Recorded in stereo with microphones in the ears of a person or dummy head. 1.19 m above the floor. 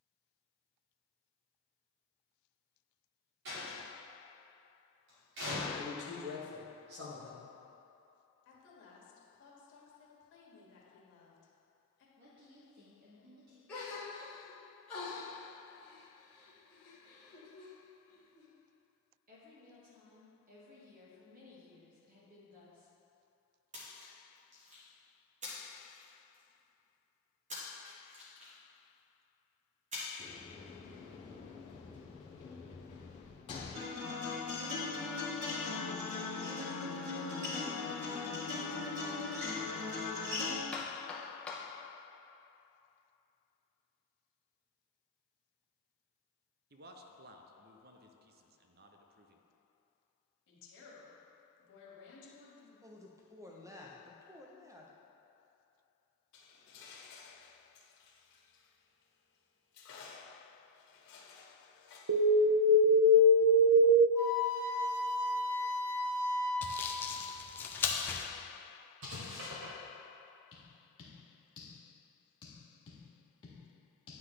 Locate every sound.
3.5 s a door slam: 60° right (ahead or behind), 1.8 m
5.8 s a man speaking: 55° right (ahead or behind), 1.9 m
8.4 s a woman speaking: 60° left (ahead or behind), 1.7 m
12.2 s a woman speaking: 50° right (ahead or behind), 0.9 m
13.7 s a gasp: 10° left (ahead or behind), 1.2 m
19.3 s a woman speaking: 45° right (ahead or behind), 1.7 m
23.7 s a splash: 35° right (ahead or behind), 1.3 m
30.2 s a sliding door: 25° left (ahead or behind), 1.0 m
33.7 s a guitar: 55° right (ahead or behind), 1.9 m
40.7 s knocking: 5° left (ahead or behind), 0.9 m
46.7 s a man speaking: 50° right (ahead or behind), 0.5 m
50.5 s a woman speaking: 65° left (ahead or behind), 1.8 m
52.8 s a man speaking: 15° right (ahead or behind), 0.7 m
56.3 s cutlery clinking: 60° left (ahead or behind), 1.4 m
62.1 s an alarm: 85° right, 0.5 m
64.2 s a flute: 10° right (ahead or behind), 1.4 m
66.6 s sawing: 10° left (ahead or behind), 0.6 m
69.0 s writing: 60° right (ahead or behind), 1.5 m
70.5 s tapping: 25° left (ahead or behind), 1.3 m